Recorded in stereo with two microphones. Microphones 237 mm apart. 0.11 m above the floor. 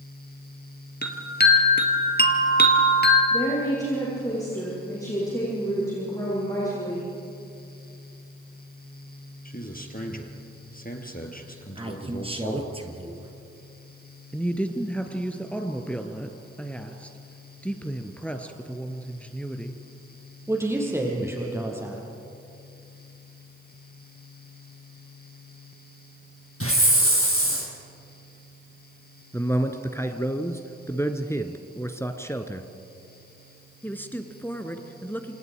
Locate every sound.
1.0 s a chime: 45° left (ahead or behind), 1.8 m
3.3 s a woman speaking: 15° left (ahead or behind), 6 m
9.4 s a man speaking: 40° left (ahead or behind), 2.5 m
11.8 s a man speaking: 25° right (ahead or behind), 2.5 m
14.3 s a woman speaking: 5° left (ahead or behind), 1.5 m
20.5 s a woman speaking: 10° right (ahead or behind), 4.5 m
26.6 s a hiss: 65° left (ahead or behind), 3.5 m
29.3 s a man speaking: 10° left (ahead or behind), 1.2 m
33.8 s a woman speaking: 10° left (ahead or behind), 1.4 m